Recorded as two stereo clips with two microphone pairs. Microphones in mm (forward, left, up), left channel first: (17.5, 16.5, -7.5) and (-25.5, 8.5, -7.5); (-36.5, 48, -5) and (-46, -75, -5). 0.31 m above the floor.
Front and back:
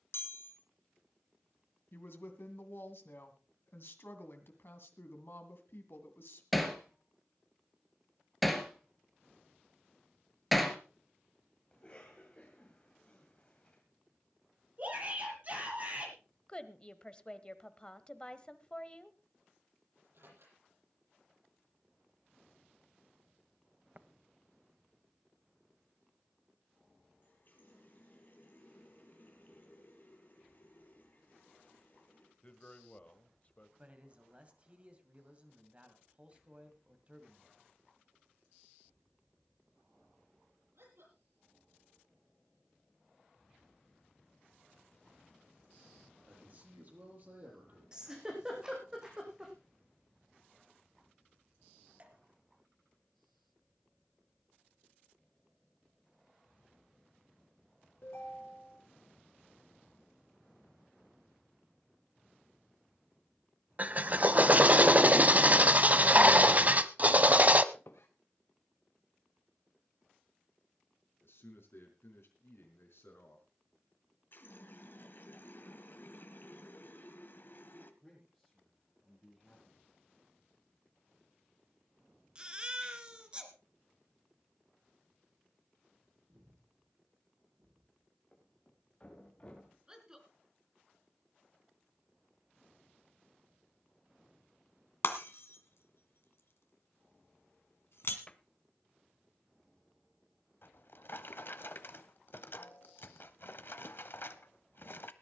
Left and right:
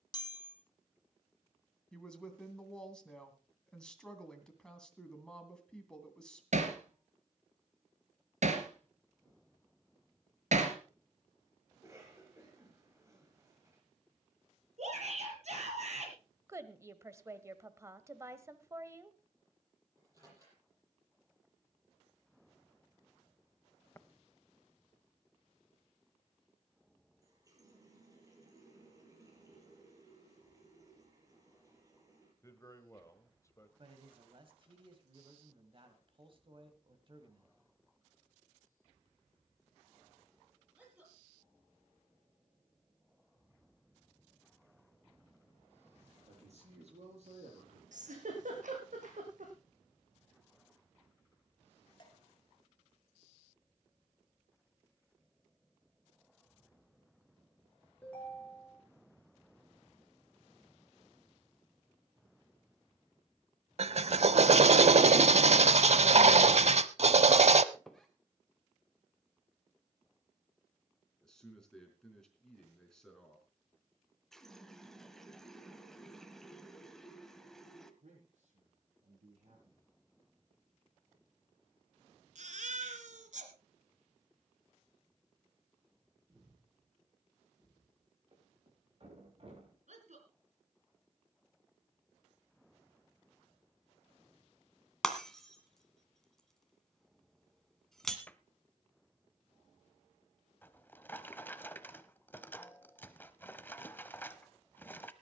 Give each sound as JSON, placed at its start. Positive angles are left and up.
{"t": 0.1, "sound": "a chime", "azimuth_deg": 30, "distance_m": 2.5}
{"t": 1.9, "sound": "a woman speaking", "azimuth_deg": 5, "distance_m": 2.0}
{"t": 6.5, "sound": "hammering", "azimuth_deg": -80, "distance_m": 2.0}
{"t": 11.7, "sound": "a cough", "azimuth_deg": -40, "distance_m": 2.0}
{"t": 14.8, "sound": "a shout", "azimuth_deg": -120, "distance_m": 8.0}
{"t": 16.5, "sound": "a woman speaking", "azimuth_deg": -40, "distance_m": 1.1}
{"t": 20.0, "sound": "a microwave", "azimuth_deg": -155, "distance_m": 9.5}
{"t": 23.9, "sound": "tapping", "azimuth_deg": 150, "distance_m": 0.6}
{"t": 27.2, "sound": "a running tap", "azimuth_deg": -30, "distance_m": 5.0}
{"t": 32.4, "sound": "a man speaking", "azimuth_deg": 40, "distance_m": 1.6}
{"t": 33.8, "sound": "a man speaking", "azimuth_deg": -120, "distance_m": 2.0}
{"t": 40.8, "sound": "a woman speaking", "azimuth_deg": -175, "distance_m": 8.5}
{"t": 46.3, "sound": "a man speaking", "azimuth_deg": -125, "distance_m": 9.5}
{"t": 47.9, "sound": "a giggle", "azimuth_deg": -95, "distance_m": 4.0}
{"t": 52.0, "sound": "dripping", "azimuth_deg": 140, "distance_m": 2.5}
{"t": 58.0, "sound": "a ringtone", "azimuth_deg": 5, "distance_m": 3.5}
{"t": 63.8, "sound": "a drill", "azimuth_deg": -120, "distance_m": 0.6}
{"t": 67.7, "sound": "a squeak", "azimuth_deg": 0, "distance_m": 2.0}
{"t": 71.2, "sound": "a man speaking", "azimuth_deg": 0, "distance_m": 4.0}
{"t": 74.3, "sound": "a running tap", "azimuth_deg": 0, "distance_m": 1.3}
{"t": 78.0, "sound": "a man speaking", "azimuth_deg": -75, "distance_m": 6.5}
{"t": 82.3, "sound": "a baby crying", "azimuth_deg": -105, "distance_m": 1.9}
{"t": 86.3, "sound": "breathing", "azimuth_deg": -165, "distance_m": 9.5}
{"t": 88.3, "sound": "a thud", "azimuth_deg": -55, "distance_m": 5.0}
{"t": 89.9, "sound": "a woman speaking", "azimuth_deg": -95, "distance_m": 4.0}
{"t": 95.0, "sound": "breaking glass", "azimuth_deg": 0, "distance_m": 1.9}
{"t": 98.3, "sound": "a cupboard door", "azimuth_deg": 25, "distance_m": 0.7}
{"t": 100.6, "sound": "a drawer", "azimuth_deg": 15, "distance_m": 0.8}